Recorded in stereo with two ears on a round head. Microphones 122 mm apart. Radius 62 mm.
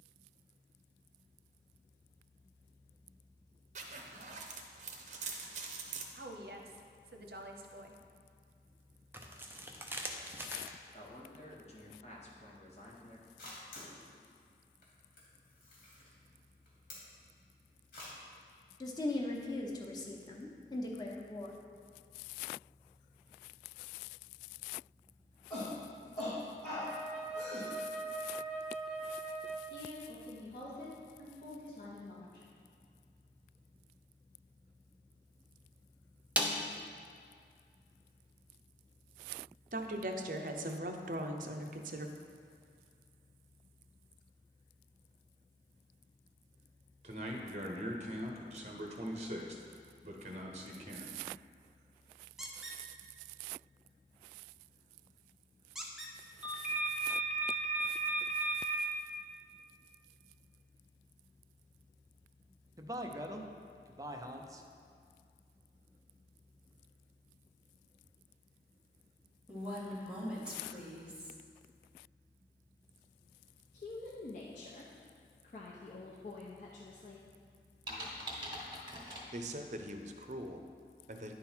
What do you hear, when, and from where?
3.8 s a zipper: 55° right (ahead or behind), 0.7 m
6.2 s a woman speaking: 85° right, 0.8 m
9.1 s tearing paper: 15° right (ahead or behind), 0.6 m
10.9 s a man speaking: 50° left (ahead or behind), 1.8 m
13.4 s a camera shutter: 70° left (ahead or behind), 2.5 m
18.8 s a woman speaking: 30° left (ahead or behind), 0.9 m
25.5 s a shout: 25° left (ahead or behind), 3 m
26.8 s a flute: 5° right (ahead or behind), 0.8 m
29.7 s a woman speaking: 75° left (ahead or behind), 2.5 m
36.4 s a snare drum: 10° right (ahead or behind), 0.7 m
39.7 s a woman speaking: 65° right (ahead or behind), 0.7 m
47.0 s a man speaking: 55° right (ahead or behind), 1.1 m
52.4 s a squeak: 5° right (ahead or behind), 0.7 m
56.4 s a ringtone: 5° right (ahead or behind), 1.2 m
62.8 s a man speaking: 25° right (ahead or behind), 0.6 m
69.5 s a woman speaking: 10° right (ahead or behind), 1.9 m
73.7 s a woman speaking: 55° left (ahead or behind), 0.7 m
77.9 s typing on a keyboard: 35° right (ahead or behind), 1.5 m
79.3 s a man speaking: 50° right (ahead or behind), 0.6 m